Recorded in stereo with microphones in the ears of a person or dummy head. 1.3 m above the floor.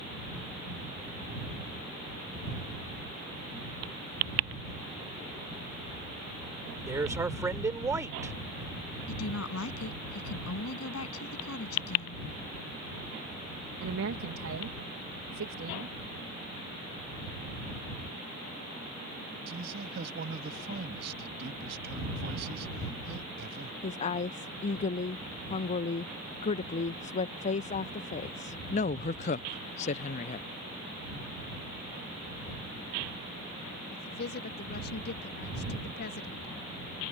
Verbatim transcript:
There's our friend in white. I do not like it. He can only go back to the cottage again. An American Tale, sixteen. Daisy has one of the finest, deepest tone voices I ever... His eyes eagerly, hungrily, critically swept face after face. No, her cook, said Henriette. It's a visit of the Russian diplomats to the president.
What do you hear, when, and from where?
6.9 s a man speaking: 20° right (ahead or behind)
9.1 s a woman speaking: 85° left
13.8 s a woman speaking: 70° right (ahead or behind)
19.5 s a man speaking: 55° right (ahead or behind)
23.8 s a woman speaking: 30° left (ahead or behind)
28.7 s a woman speaking: 35° left (ahead or behind)
33.9 s a woman speaking: 50° left (ahead or behind)